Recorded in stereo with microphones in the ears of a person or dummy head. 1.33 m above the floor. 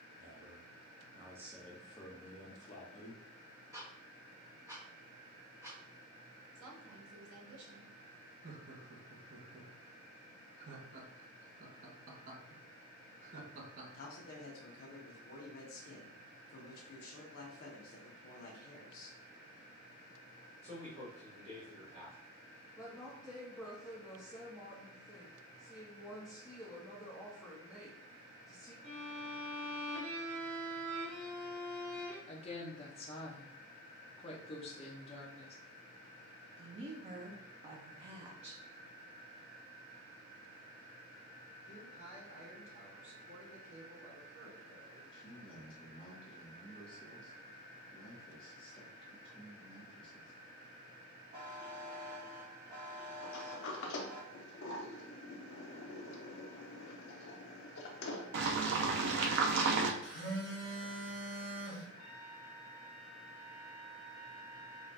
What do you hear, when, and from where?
0.2 s a man speaking: 45° right (ahead or behind), 1.0 m; by 3.2 s 40° left (ahead or behind), 1.3 m
3.7 s ticking: 15° right (ahead or behind), 1.0 m
6.5 s a woman speaking: 80° right, 1.9 m
8.4 s laughter: 50° right (ahead or behind), 1.2 m
13.9 s a man speaking: 55° left (ahead or behind), 1.0 m
20.6 s a man speaking: 40° right (ahead or behind), 1.2 m
22.8 s a woman speaking: centre (ahead or behind), 1.0 m
28.8 s a violin: 70° right (ahead or behind), 1.9 m
32.3 s a woman speaking: 30° left (ahead or behind), 0.7 m
36.6 s a woman speaking: 35° right (ahead or behind), 0.6 m
41.7 s a man speaking: 60° right (ahead or behind), 1.7 m
45.1 s a man speaking: 25° left (ahead or behind), 1.1 m
51.3 s a buzzer: 75° right (ahead or behind), 1.6 m
53.2 s a sliding door: 65° left (ahead or behind), 0.6 m
58.3 s boiling: 55° right (ahead or behind), 0.5 m
60.0 s a phone buzzing: 50° right (ahead or behind), 1.5 m
62.0 s a trumpet: 65° right (ahead or behind), 2.0 m